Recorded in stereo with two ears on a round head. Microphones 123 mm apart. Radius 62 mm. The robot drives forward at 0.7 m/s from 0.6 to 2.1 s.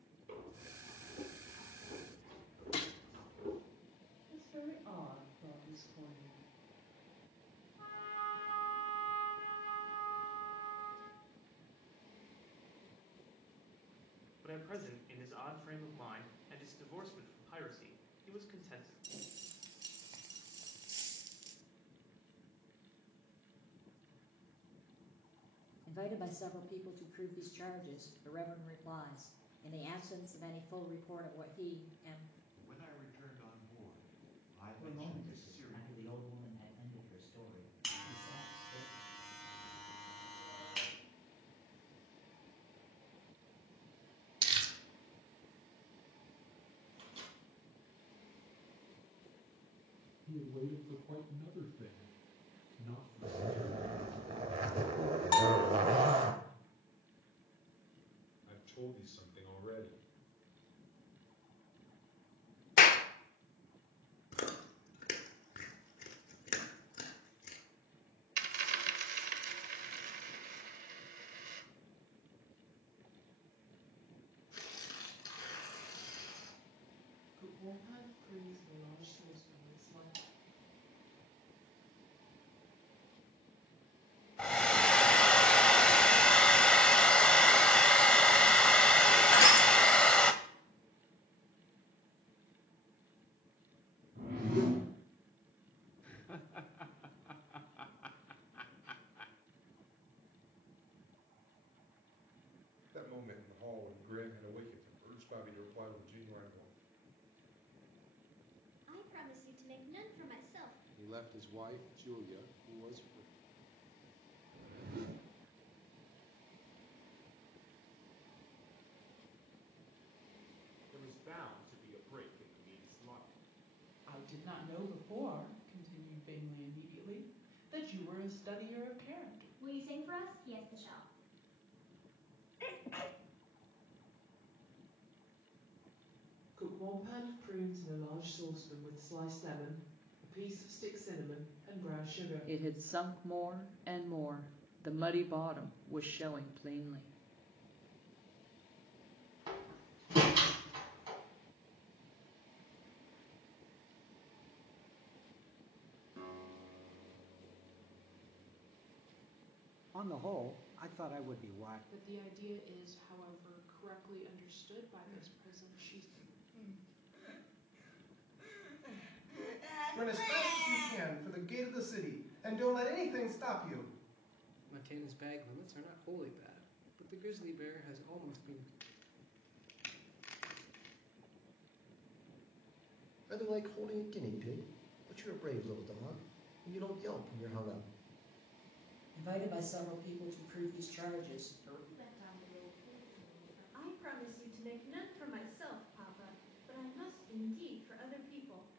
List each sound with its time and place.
0.3 s breathing: 50° right (ahead or behind), 5.5 m; by 3.6 s 55° right (ahead or behind), 5 m
2.7 s a gunshot: 40° left (ahead or behind), 1.0 m
4.3 s a woman speaking: 35° right (ahead or behind), 2 m
7.8 s a trumpet: 25° left (ahead or behind), 4 m
14.4 s a man speaking: 5° right (ahead or behind), 2.0 m
19.0 s a dropped coin: 30° right (ahead or behind), 0.7 m
25.9 s a woman speaking: 25° left (ahead or behind), 1.0 m
32.5 s a man speaking: 15° left (ahead or behind), 4 m
34.8 s a man speaking: 30° left (ahead or behind), 4 m
37.8 s a buzzer: centre (ahead or behind), 3 m
44.4 s crumpling: 35° right (ahead or behind), 1.0 m
47.0 s a microwave: 40° right (ahead or behind), 4 m
50.3 s a man speaking: 55° right (ahead or behind), 3.5 m
53.2 s a zipper: 40° right (ahead or behind), 1.1 m
55.3 s a bell: 35° left (ahead or behind), 1.4 m
58.5 s a man speaking: 45° left (ahead or behind), 2 m
62.8 s a clap: 60° left (ahead or behind), 0.8 m
64.3 s chewing: 60° left (ahead or behind), 1.4 m
68.4 s a dropped coin: 60° right (ahead or behind), 0.7 m
74.5 s tearing paper: 30° left (ahead or behind), 2.0 m
77.4 s a woman speaking: 30° right (ahead or behind), 5 m
80.2 s a snare drum: 50° right (ahead or behind), 1.2 m
84.4 s a hair dryer: 10° left (ahead or behind), 0.6 m
89.3 s crushing: 25° left (ahead or behind), 2.5 m
94.2 s a whoosh: 70° right (ahead or behind), 3 m
96.0 s laughter: 10° left (ahead or behind), 1.2 m
102.9 s a man speaking: 60° right (ahead or behind), 2.5 m
108.9 s a woman speaking: 45° right (ahead or behind), 1.5 m
111.0 s a man speaking: 30° right (ahead or behind), 1.0 m
114.5 s a whoosh: 75° right (ahead or behind), 0.7 m
120.9 s a man speaking: 10° right (ahead or behind), 1.8 m
124.1 s a woman speaking: 25° right (ahead or behind), 2.5 m
129.6 s a woman speaking: 25° right (ahead or behind), 4.5 m
132.6 s a sneeze: 20° left (ahead or behind), 0.6 m
136.6 s a woman speaking: 25° right (ahead or behind), 2.0 m
142.5 s a woman speaking: 15° right (ahead or behind), 0.8 m
149.5 s a door slam: 35° right (ahead or behind), 3.5 m
156.2 s a guitar: 25° right (ahead or behind), 4.5 m
159.9 s a man speaking: 20° right (ahead or behind), 0.7 m
161.9 s a woman speaking: 35° right (ahead or behind), 1.7 m
165.1 s crying: centre (ahead or behind), 1.9 m
169.9 s a man speaking: centre (ahead or behind), 3.5 m
174.7 s a man speaking: 60° right (ahead or behind), 1.2 m
178.8 s a crack: 15° left (ahead or behind), 0.9 m
183.3 s a man speaking: centre (ahead or behind), 2 m
189.2 s a woman speaking: 20° right (ahead or behind), 3 m
191.9 s a woman speaking: 55° right (ahead or behind), 4 m
193.7 s a woman speaking: 10° right (ahead or behind), 1.9 m